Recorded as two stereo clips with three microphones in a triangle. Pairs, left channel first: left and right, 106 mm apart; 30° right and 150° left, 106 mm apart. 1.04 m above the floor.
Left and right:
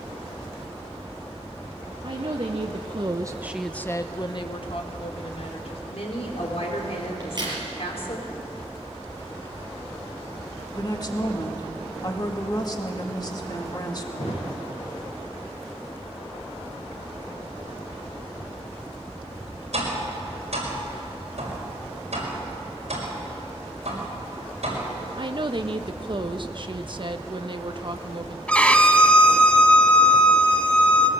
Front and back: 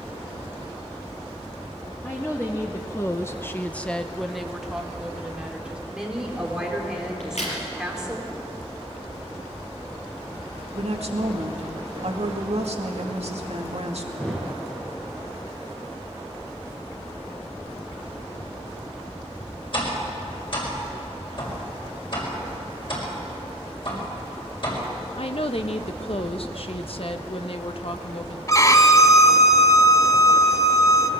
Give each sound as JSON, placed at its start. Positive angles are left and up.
{"t": 2.0, "sound": "a woman speaking", "azimuth_deg": -100, "distance_m": 1.8}
{"t": 5.9, "sound": "a woman speaking", "azimuth_deg": 65, "distance_m": 3.5}
{"t": 7.2, "sound": "a crack", "azimuth_deg": -40, "distance_m": 5.0}
{"t": 10.8, "sound": "a woman speaking", "azimuth_deg": 140, "distance_m": 2.0}
{"t": 14.2, "sound": "a thud", "azimuth_deg": 55, "distance_m": 5.0}
{"t": 19.7, "sound": "tapping", "azimuth_deg": -75, "distance_m": 5.0}
{"t": 25.2, "sound": "a woman speaking", "azimuth_deg": -55, "distance_m": 1.1}
{"t": 28.5, "sound": "a violin", "azimuth_deg": 15, "distance_m": 1.2}